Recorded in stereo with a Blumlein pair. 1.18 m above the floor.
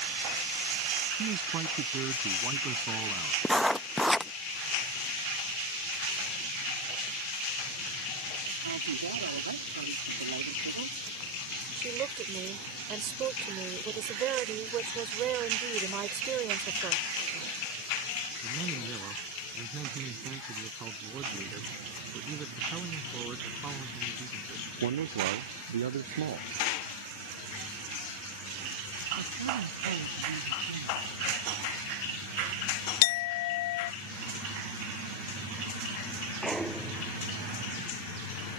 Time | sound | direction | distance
1.2 | a man speaking | 35° right | ?
3.5 | writing | 5° left | ?
8.6 | a woman speaking | 70° right | ?
11.8 | a woman speaking | 35° right | ?
18.4 | a man speaking | 30° right | ?
24.8 | a man speaking | 65° right | ?
29.2 | a woman speaking | 65° right | ?
33.0 | a clink | 50° left | ?
36.4 | a clunk | 10° right | ?